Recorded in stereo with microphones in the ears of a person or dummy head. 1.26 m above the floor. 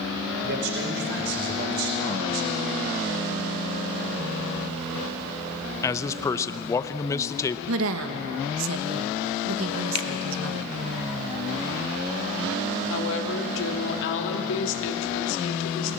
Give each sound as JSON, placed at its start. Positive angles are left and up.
{"t": 0.4, "sound": "a man speaking", "side_deg": -60, "distance_m": 5.0}
{"t": 5.8, "sound": "a man speaking", "side_deg": 20, "distance_m": 0.8}
{"t": 7.7, "sound": "a woman speaking", "side_deg": -75, "distance_m": 1.4}
{"t": 9.9, "sound": "a finger snap", "side_deg": 65, "distance_m": 1.6}
{"t": 12.9, "sound": "a woman speaking", "side_deg": 75, "distance_m": 3.0}